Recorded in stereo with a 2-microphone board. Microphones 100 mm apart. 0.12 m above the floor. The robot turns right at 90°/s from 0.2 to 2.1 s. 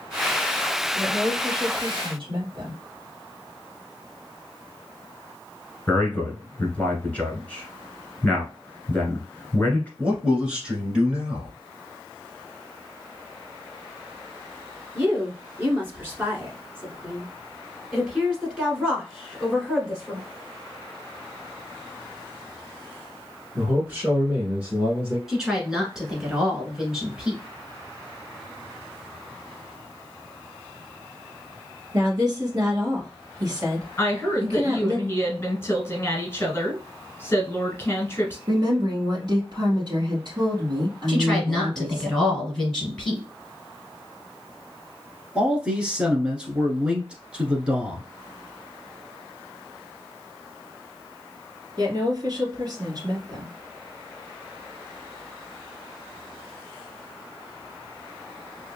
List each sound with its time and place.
0.9 s a woman speaking: 155° left, 2 m; by 2.8 s 100° right, 2 m
5.9 s a man speaking: 15° left (ahead or behind), 1.4 m
10.0 s a man speaking: 10° right (ahead or behind), 1.4 m
14.9 s a woman speaking: 20° right (ahead or behind), 1.4 m
17.9 s a woman speaking: 10° right (ahead or behind), 1.3 m
23.6 s a man speaking: 15° right (ahead or behind), 1.1 m
25.3 s a woman speaking: 5° right (ahead or behind), 1.1 m
31.9 s a woman speaking: 40° right (ahead or behind), 1.9 m
34.0 s a woman speaking: 25° left (ahead or behind), 1.3 m
38.5 s a woman speaking: 45° right (ahead or behind), 1.8 m
41.1 s a woman speaking: centre (ahead or behind), 1.7 m
45.4 s a man speaking: 10° right (ahead or behind), 1.3 m
51.8 s a woman speaking: 40° right (ahead or behind), 1.8 m